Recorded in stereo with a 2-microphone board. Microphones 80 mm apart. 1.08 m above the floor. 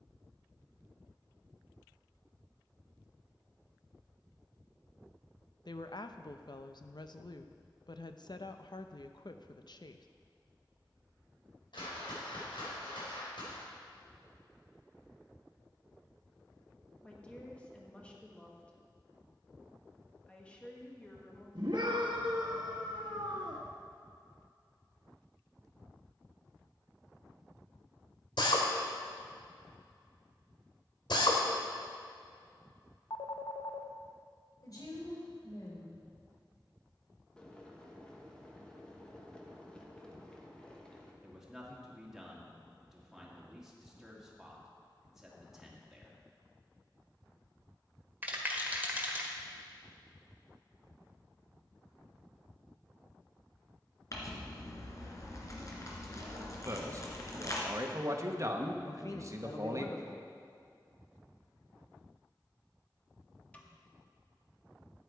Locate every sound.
5.7 s a woman speaking: 60° left (ahead or behind), 0.6 m
11.7 s a whoosh: 80° left, 4.5 m
17.0 s a woman speaking: 15° left (ahead or behind), 1.7 m
21.6 s a scream: 75° right (ahead or behind), 1.2 m
28.4 s a drill: 75° left (ahead or behind), 1.8 m
33.1 s a phone ringing: 80° left, 0.8 m
34.6 s a woman speaking: 50° left (ahead or behind), 4 m
37.4 s boiling: 15° left (ahead or behind), 1.4 m
41.2 s a man speaking: 5° right (ahead or behind), 2.5 m
48.2 s a rattle: 20° right (ahead or behind), 1.6 m
54.1 s crumpling: 40° left (ahead or behind), 2.5 m
56.6 s a man speaking: 40° right (ahead or behind), 1.0 m
58.9 s a man speaking: 45° left (ahead or behind), 1.0 m
63.5 s a snare drum: 15° left (ahead or behind), 1.1 m